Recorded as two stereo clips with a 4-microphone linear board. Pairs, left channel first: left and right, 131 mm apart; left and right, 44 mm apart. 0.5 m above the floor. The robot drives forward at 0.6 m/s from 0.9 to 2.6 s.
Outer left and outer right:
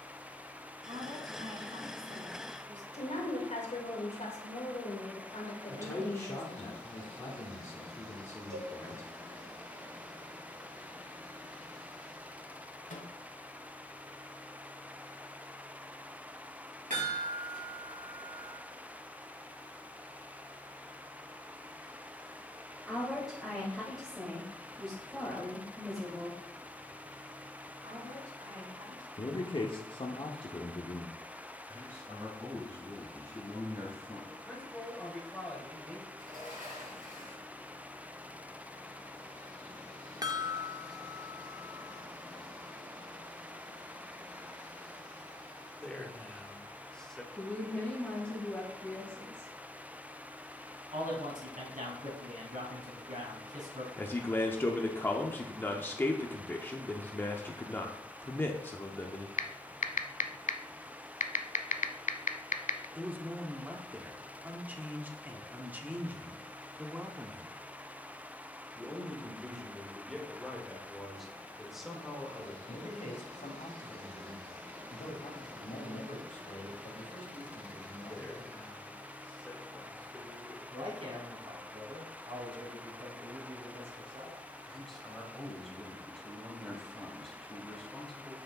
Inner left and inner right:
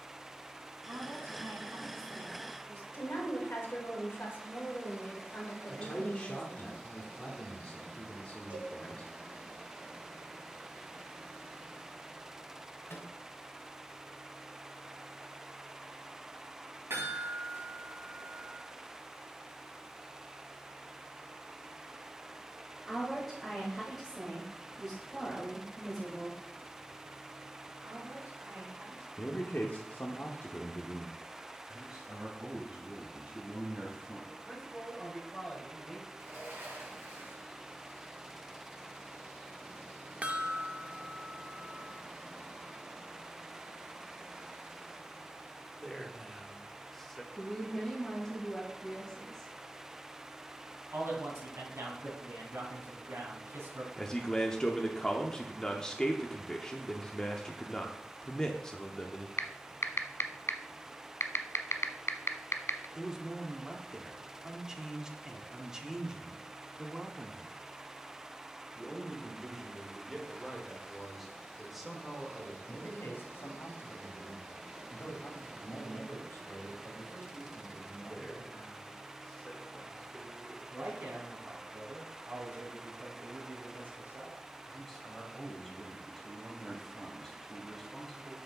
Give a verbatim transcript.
Imani has really trustworthy and comfortable. Tiny shop now, he's flapping himself, you can see what it is. Albert, I am happy to say, was thoroughly miserable. Albert, I am happy to say. Whoever takes some obstacle into being. These are always really good. You know their front. Principle of equality. There now. Set the lead many minds will do acquiescence. All at once he bent down quickly and dropping to the ground. As he glanced over the columns, he could not escape the conviction that his master could not permit some of them in it. There was no one left there, unchanged and unchanging, to welcome him. The only conclusion we could get to right at was that somehow or other, in any case, some obstacle had been very obvious. Many neighbors were the first people there. Right there in the top, brother. Always ready to take the lead against the fact. These are always ready to learn their funds to be responsible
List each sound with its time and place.
0.9 s a woman speaking: 60° right (ahead or behind), 3.5 m; by 2.8 s 75° right (ahead or behind), 3 m
2.9 s a woman speaking: 55° left (ahead or behind), 2 m
5.7 s a man speaking: 20° left (ahead or behind), 1.5 m
8.5 s a cowbell: 25° right (ahead or behind), 5 m
12.9 s a microwave: 65° left (ahead or behind), 1.5 m
16.9 s a chime: 75° right (ahead or behind), 4 m
22.9 s a woman speaking: centre (ahead or behind), 2 m
27.8 s a woman speaking: 70° right (ahead or behind), 3.5 m
29.2 s a man speaking: 40° left (ahead or behind), 0.9 m
31.7 s a man speaking: 25° right (ahead or behind), 2.5 m
34.3 s a man speaking: centre (ahead or behind), 3 m
36.2 s a sliding door: 75° right (ahead or behind), 3 m
40.2 s a chime: 25° right (ahead or behind), 0.5 m
45.8 s a man speaking: 5° left (ahead or behind), 1.1 m
47.3 s a woman speaking: 10° left (ahead or behind), 3 m
50.9 s a man speaking: 75° right (ahead or behind), 3.5 m
54.0 s a man speaking: 15° left (ahead or behind), 0.7 m
59.4 s typing on a keyboard: 75° left (ahead or behind), 0.7 m
63.0 s a man speaking: 10° right (ahead or behind), 0.8 m
68.8 s a man speaking: centre (ahead or behind), 1.7 m
72.7 s a man speaking: 60° left (ahead or behind), 2 m
78.1 s a man speaking: 15° left (ahead or behind), 1.3 m
80.7 s a man speaking: 45° right (ahead or behind), 3.5 m
84.7 s a man speaking: centre (ahead or behind), 2.5 m